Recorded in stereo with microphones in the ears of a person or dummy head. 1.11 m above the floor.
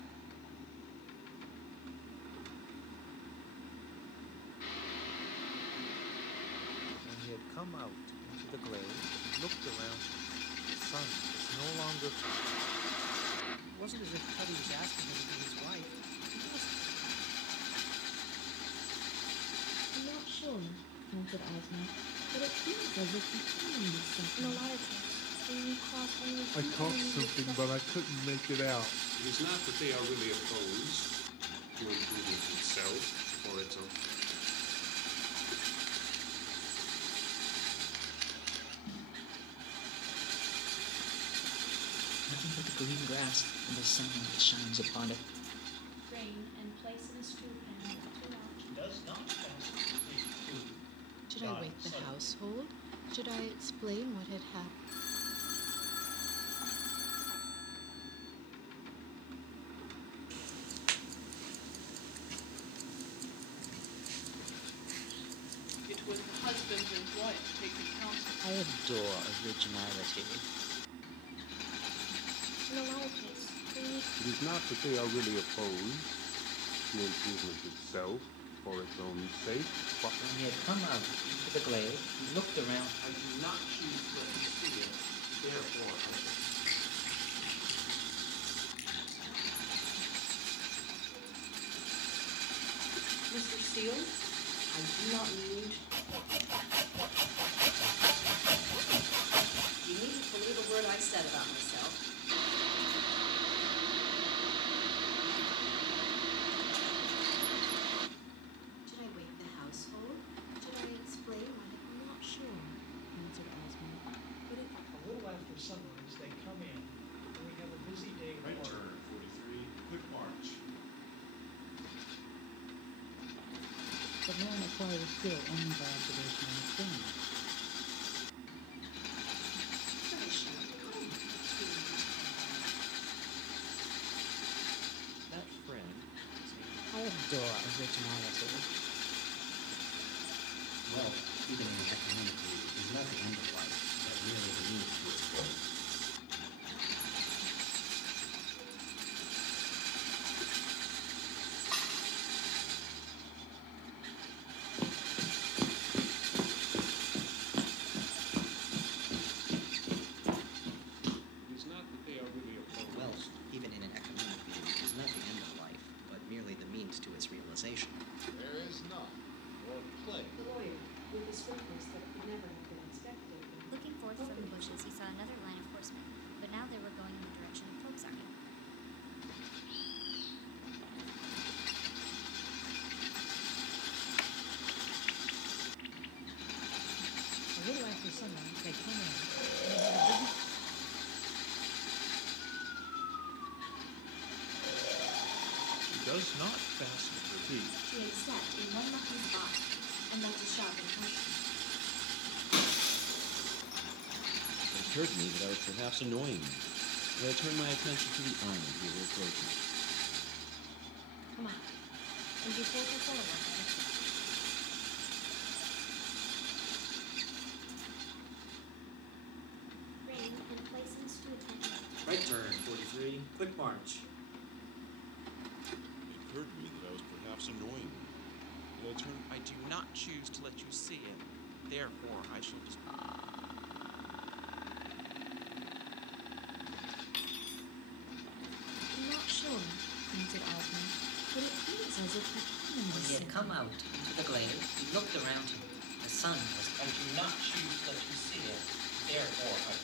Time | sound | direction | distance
4.6 | boiling | 45° left (ahead or behind) | 6 m
7.0 | a man speaking | 15° left (ahead or behind) | 0.6 m
12.2 | boiling | 5° left (ahead or behind) | 0.7 m
13.7 | a man speaking | 55° right (ahead or behind) | 0.8 m
19.9 | a woman speaking | 40° left (ahead or behind) | 1.0 m
24.4 | a woman speaking | 10° right (ahead or behind) | 2 m
26.5 | a man speaking | 15° left (ahead or behind) | 0.7 m
29.2 | a man speaking | 55° right (ahead or behind) | 2.5 m
34.0 | a camera shutter | 60° right (ahead or behind) | 2 m
38.9 | a snare drum | 65° left (ahead or behind) | 7.5 m
42.3 | a man speaking | 30° left (ahead or behind) | 1.4 m
46.1 | a woman speaking | 30° right (ahead or behind) | 6.5 m
48.6 | a man speaking | 35° left (ahead or behind) | 5.5 m
51.3 | a woman speaking | 20° right (ahead or behind) | 0.8 m
54.9 | a phone ringing | 80° left | 1.5 m
60.3 | ticking | 45° right (ahead or behind) | 0.7 m
65.9 | a woman speaking | 50° left (ahead or behind) | 2.5 m
68.4 | a woman speaking | 5° right (ahead or behind) | 0.5 m
72.7 | a woman speaking | 25° left (ahead or behind) | 2.5 m
74.2 | a man speaking | 20° left (ahead or behind) | 0.6 m
80.2 | a man speaking | 35° left (ahead or behind) | 1.8 m
83.0 | a woman speaking | 85° left | 2.5 m
86.4 | chewing | 40° left (ahead or behind) | 4 m
93.3 | a woman speaking | 15° left (ahead or behind) | 3.5 m
95.9 | sawing | 15° right (ahead or behind) | 1.1 m
99.8 | a woman speaking | 70° right (ahead or behind) | 4 m
102.3 | boiling | 25° right (ahead or behind) | 0.7 m
108.9 | a woman speaking | 75° left (ahead or behind) | 3.5 m
111.9 | a woman speaking | 55° left (ahead or behind) | 0.8 m
114.9 | a man speaking | 5° right (ahead or behind) | 5.5 m
118.4 | a man speaking | 65° left (ahead or behind) | 7 m
124.3 | a man speaking | 30° left (ahead or behind) | 1.0 m
130.1 | a woman speaking | 65° left (ahead or behind) | 2.5 m
135.3 | a man speaking | 40° right (ahead or behind) | 1.0 m
136.9 | a woman speaking | 20° left (ahead or behind) | 0.7 m
140.9 | a man speaking | 70° left (ahead or behind) | 3 m
145.3 | knocking | 50° left (ahead or behind) | 3.5 m
151.7 | dishes clattering | centre (ahead or behind) | 1.6 m
154.8 | footsteps | 10° left (ahead or behind) | 3 m
161.4 | a man speaking | 25° right (ahead or behind) | 1.4 m
162.9 | a man speaking | 55° right (ahead or behind) | 1.4 m
168.3 | a man speaking | 25° left (ahead or behind) | 1.8 m
170.4 | a woman speaking | 50° right (ahead or behind) | 4.5 m
173.7 | a woman speaking | 70° right (ahead or behind) | 1.3 m
179.7 | a bird | 40° left (ahead or behind) | 1.4 m
184.2 | a crack | 65° left (ahead or behind) | 0.8 m
187.6 | a man speaking | 40° left (ahead or behind) | 0.7 m
189.3 | snoring | 80° left | 5.5 m
195.9 | a man speaking | 80° right | 0.8 m
197.9 | a woman speaking | 70° left (ahead or behind) | 3.5 m
202.5 | breaking glass | 55° left (ahead or behind) | 3.5 m
204.7 | a man speaking | 30° right (ahead or behind) | 1.1 m
211.4 | a woman speaking | 40° left (ahead or behind) | 1.7 m
220.1 | a woman speaking | 80° right | 4.5 m
222.1 | a man speaking | 60° right (ahead or behind) | 3 m
226.1 | a man speaking | 25° right (ahead or behind) | 0.7 m
229.3 | a woman speaking | 75° right (ahead or behind) | 0.7 m
232.9 | a rattle | 20° left (ahead or behind) | 1.8 m
237.1 | cutlery clinking | 40° left (ahead or behind) | 1.2 m
239.0 | a woman speaking | 65° left (ahead or behind) | 1.6 m
242.9 | a man speaking | 75° right (ahead or behind) | 3 m
246.8 | a woman speaking | 35° right (ahead or behind) | 7.5 m